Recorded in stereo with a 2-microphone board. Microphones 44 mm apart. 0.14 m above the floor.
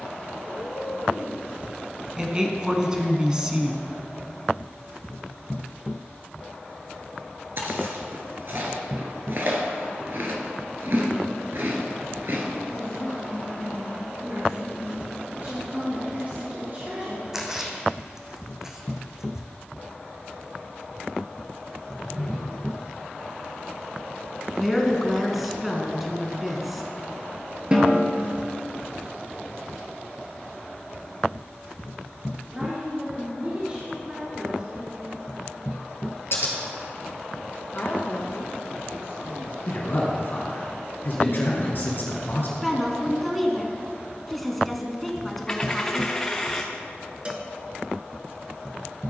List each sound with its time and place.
0.5 s a cat meowing: 55° left (ahead or behind), 3 m
2.2 s a woman speaking: 15° right (ahead or behind), 1.0 m
7.6 s chewing: 60° right (ahead or behind), 1.3 m
12.7 s a woman speaking: 50° right (ahead or behind), 3 m
17.3 s a splash: 10° right (ahead or behind), 1.1 m
21.9 s a whoosh: 20° left (ahead or behind), 2.5 m
24.6 s a woman speaking: 5° right (ahead or behind), 1.4 m
27.7 s a snare drum: 25° right (ahead or behind), 1.6 m
32.5 s a woman speaking: 25° right (ahead or behind), 3 m
36.3 s scissors: 65° left (ahead or behind), 1.6 m
37.7 s a woman speaking: 60° left (ahead or behind), 2 m
39.7 s a man speaking: 50° left (ahead or behind), 1.7 m
42.6 s a woman speaking: 5° left (ahead or behind), 1.1 m
45.5 s a dropped coin: 15° left (ahead or behind), 1.0 m
47.2 s a cowbell: 25° right (ahead or behind), 1.0 m